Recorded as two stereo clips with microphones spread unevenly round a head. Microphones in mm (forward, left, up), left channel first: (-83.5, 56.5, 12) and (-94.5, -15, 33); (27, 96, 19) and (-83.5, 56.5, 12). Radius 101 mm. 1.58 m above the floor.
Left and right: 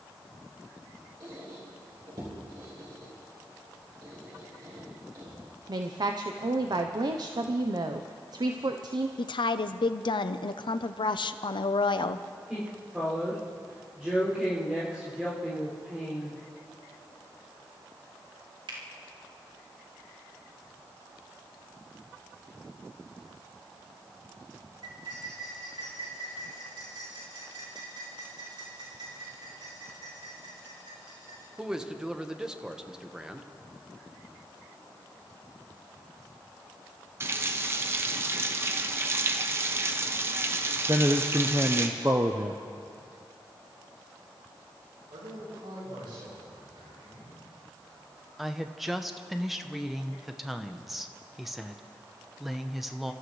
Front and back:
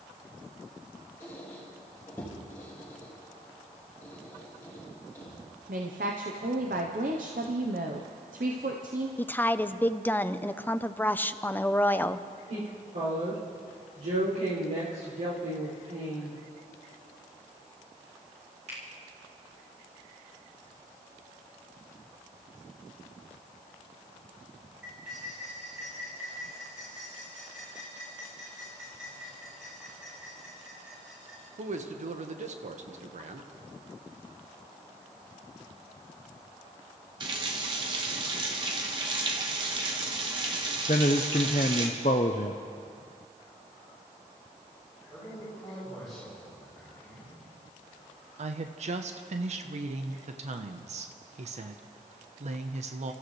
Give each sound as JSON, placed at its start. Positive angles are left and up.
{"t": 1.2, "sound": "a squeak", "azimuth_deg": -55, "distance_m": 3.0}
{"t": 5.7, "sound": "a woman speaking", "azimuth_deg": -125, "distance_m": 0.7}
{"t": 9.2, "sound": "a woman speaking", "azimuth_deg": 95, "distance_m": 0.7}
{"t": 12.5, "sound": "a woman speaking", "azimuth_deg": -175, "distance_m": 6.0}
{"t": 18.7, "sound": "a finger snap", "azimuth_deg": -105, "distance_m": 3.5}
{"t": 24.8, "sound": "cutlery clinking", "azimuth_deg": -75, "distance_m": 5.5}
{"t": 31.6, "sound": "a man speaking", "azimuth_deg": 180, "distance_m": 1.3}
{"t": 37.2, "sound": "a running tap", "azimuth_deg": -105, "distance_m": 0.9}
{"t": 40.9, "sound": "a man speaking", "azimuth_deg": -30, "distance_m": 0.5}
{"t": 45.1, "sound": "a man speaking", "azimuth_deg": -70, "distance_m": 7.0}
{"t": 48.4, "sound": "a woman speaking", "azimuth_deg": 180, "distance_m": 0.9}